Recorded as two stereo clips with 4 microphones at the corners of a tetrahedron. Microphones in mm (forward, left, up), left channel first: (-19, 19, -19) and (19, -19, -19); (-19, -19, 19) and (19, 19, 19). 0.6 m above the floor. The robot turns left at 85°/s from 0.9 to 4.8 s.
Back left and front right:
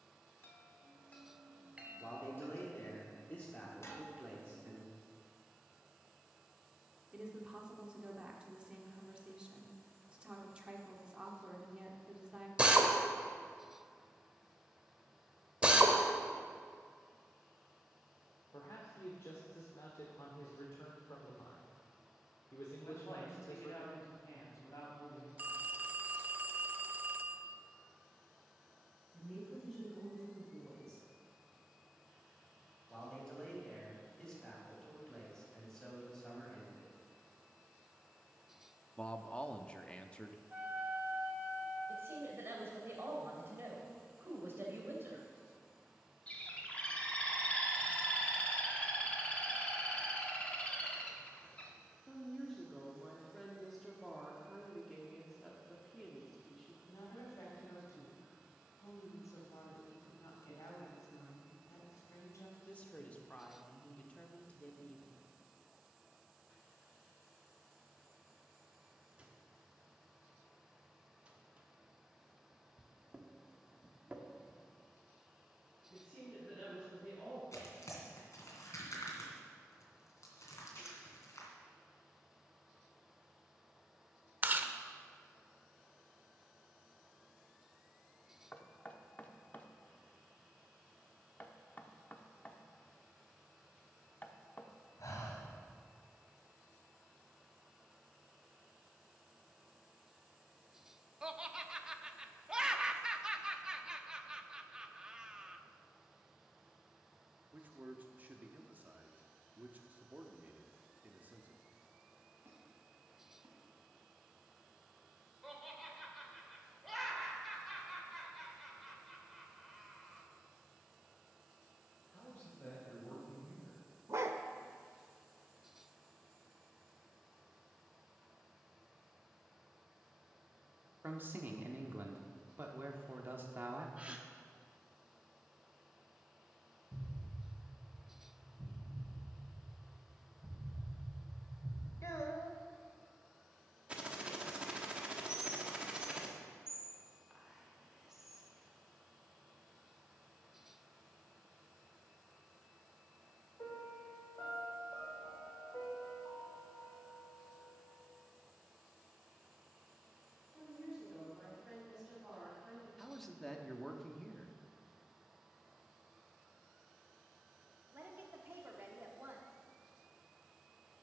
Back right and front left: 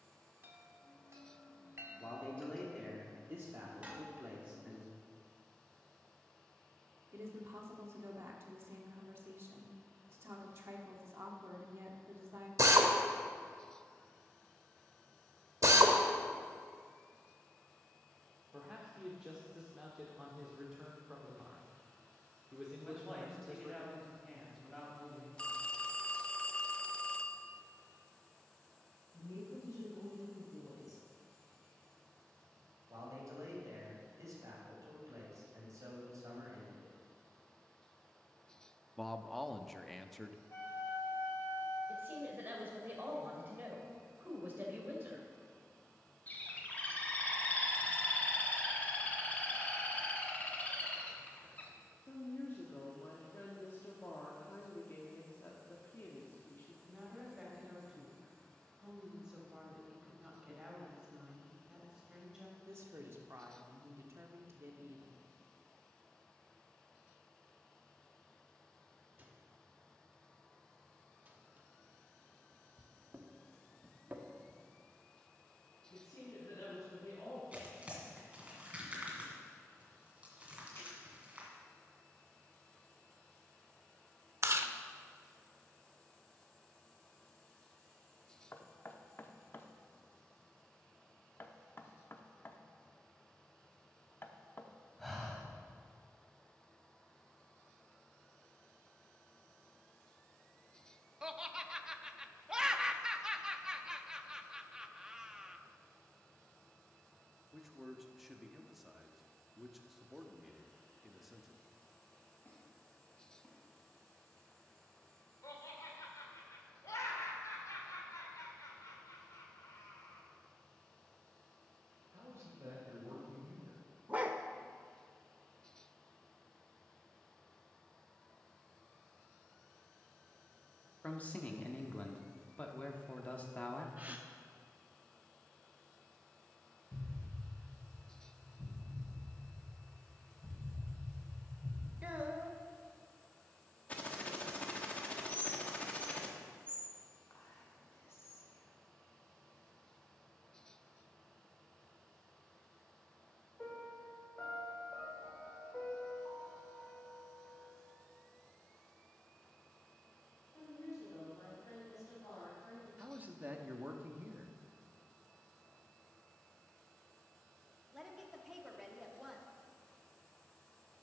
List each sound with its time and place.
0.4 s a chime: 90° left, 1.2 m; by 2.7 s 60° right, 1.2 m
2.0 s a man speaking: 160° right, 1.4 m; by 4.8 s 40° right, 1.4 m
3.8 s dishes clattering: 115° left, 1.7 m; by 4.0 s 95° left, 1.7 m
7.1 s a woman speaking: 20° left, 1.3 m
12.6 s a drill: 25° left, 1.1 m
18.5 s a man speaking: 125° left, 1.2 m
22.8 s a man speaking: 140° left, 3.5 m
25.4 s a phone ringing: 75° right, 0.6 m
29.1 s a woman speaking: 145° right, 4.5 m
32.9 s a man speaking: 55° left, 4 m
39.0 s a man speaking: 145° left, 0.5 m
40.5 s a flute: 105° right, 2 m
41.9 s a woman speaking: 5° right, 2.5 m
46.3 s a bird: 175° right, 1.3 m
52.1 s a woman speaking: 140° right, 1.2 m
56.8 s a woman speaking: 125° left, 3 m
62.6 s a woman speaking: 75° left, 1.3 m
69.2 s a microwave: 5° left, 1.1 m
75.9 s a woman speaking: 150° right, 5 m
77.5 s tearing paper: 115° left, 2.5 m
80.8 s a snare drum: 175° right, 4.5 m
84.4 s chewing: 10° left, 0.6 m
88.5 s knocking: 175° right, 0.7 m
95.0 s breathing: 140° left, 2 m
101.2 s laughter: 10° right, 0.6 m
107.5 s a man speaking: 40° right, 0.9 m
112.5 s a squeak: 85° right, 2.5 m
115.4 s laughter: 135° right, 2 m
122.1 s a man speaking: 80° left, 2.5 m
124.1 s a dog barking: 15° right, 0.7 m
131.0 s a man speaking: 80° right, 1.0 m
134.0 s a gasp: 5° left, 0.8 m
136.9 s an explosion: 125° right, 3.5 m
142.0 s a child speaking: 110° left, 1.1 m
143.9 s typing on a keyboard: 95° right, 1.1 m
145.3 s a bird: 100° left, 3 m
147.3 s whispering: 125° right, 1.4 m
153.6 s a piano: 160° left, 4.5 m
160.5 s a woman speaking: 125° right, 4.5 m
163.0 s a man speaking: 55° left, 0.8 m
167.9 s a woman speaking: 35° right, 1.3 m